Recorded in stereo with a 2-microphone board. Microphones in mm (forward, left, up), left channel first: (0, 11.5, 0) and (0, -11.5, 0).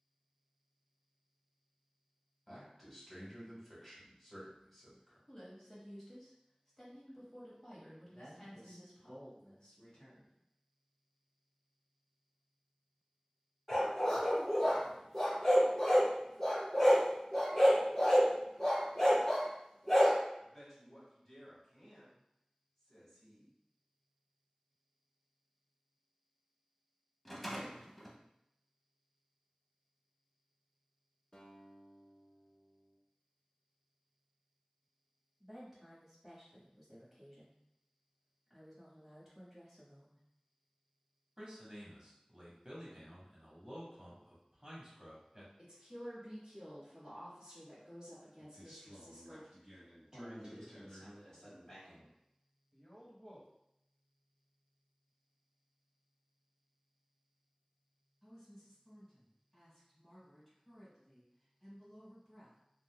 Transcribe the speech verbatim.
Fact is stranger than fiction, certainly, said the Colonel. "Hullo," said Eustace, standing before the choir with his hands in his pockets. Boldness return. Bedtime especially was their occasion. I was not allowed to undress alone. Chris and Amos laid Billy down in a low clump of pine scrub at "It's kill or be killed for the officer that goes up against Mister Cisco." Laughed again and turning to the tender sounded a sudden bang. The old wolf. "How is Missus Thornton?" asked Margaret hurriedly and below her breath.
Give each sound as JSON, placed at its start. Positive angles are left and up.
{"t": 2.5, "sound": "a man speaking", "side_deg": 10, "distance_m": 1.4}
{"t": 5.3, "sound": "a woman speaking", "side_deg": 20, "distance_m": 1.1}
{"t": 8.1, "sound": "a man speaking", "side_deg": 45, "distance_m": 1.2}
{"t": 13.7, "sound": "a dog barking", "side_deg": 10, "distance_m": 1.1}
{"t": 20.4, "sound": "a man speaking", "side_deg": 15, "distance_m": 1.5}
{"t": 27.2, "sound": "a rattle", "side_deg": 5, "distance_m": 0.5}
{"t": 31.3, "sound": "a guitar", "side_deg": 35, "distance_m": 1.1}
{"t": 35.4, "sound": "a woman speaking", "side_deg": -5, "distance_m": 1.1}
{"t": 41.4, "sound": "a man speaking", "side_deg": -30, "distance_m": 1.1}
{"t": 45.6, "sound": "a woman speaking", "side_deg": -30, "distance_m": 1.7}
{"t": 48.4, "sound": "a man speaking", "side_deg": -25, "distance_m": 1.6}
{"t": 50.1, "sound": "a man speaking", "side_deg": 30, "distance_m": 1.5}
{"t": 52.7, "sound": "a man speaking", "side_deg": 20, "distance_m": 0.9}
{"t": 58.2, "sound": "a woman speaking", "side_deg": 10, "distance_m": 1.8}